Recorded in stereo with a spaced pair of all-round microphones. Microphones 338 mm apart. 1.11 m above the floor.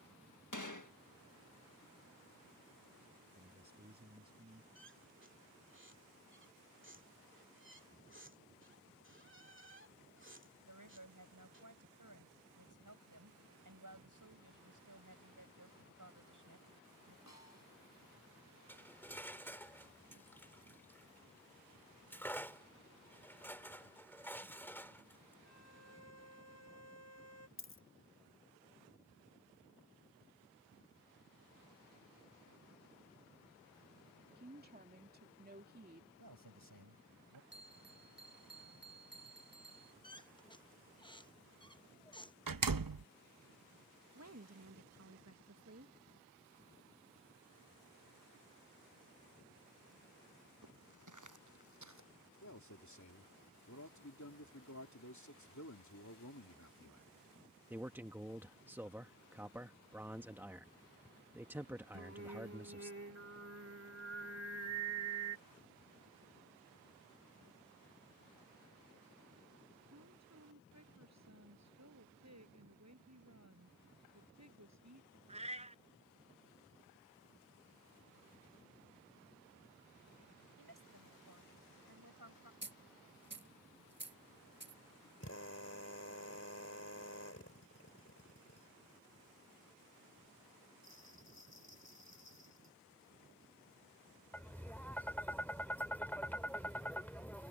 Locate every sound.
0.5 s a gunshot: 60° left (ahead or behind)
3.4 s a man speaking: 30° right (ahead or behind)
4.8 s a squeak: 35° right (ahead or behind)
10.7 s a woman speaking: 65° right (ahead or behind)
17.3 s a snare drum: 50° left (ahead or behind)
18.7 s cutlery clinking: 5° left (ahead or behind)
25.4 s a violin: 45° left (ahead or behind)
27.6 s a dropped coin: 40° left (ahead or behind)
34.4 s a woman speaking: 30° right (ahead or behind)
36.2 s a man speaking: 80° right
37.5 s a bell: 30° right (ahead or behind)
40.0 s a squeak: 15° left (ahead or behind)
42.5 s a door slam: 75° right (ahead or behind)
44.1 s a woman speaking: 50° right (ahead or behind)
50.6 s footsteps: 60° right (ahead or behind); by 52.1 s 50° right (ahead or behind)
52.4 s a man speaking: 55° left (ahead or behind)
57.7 s a man speaking: 5° right (ahead or behind)
61.9 s singing: 45° right (ahead or behind)
69.9 s a woman speaking: 50° right (ahead or behind)
75.3 s a cat meowing: 20° right (ahead or behind)
80.6 s a woman speaking: 75° right (ahead or behind)
82.6 s a dropped coin: 30° right (ahead or behind)
85.2 s a drill: 45° left (ahead or behind)
90.8 s a bell: 35° left (ahead or behind)
94.3 s tapping: 5° left (ahead or behind)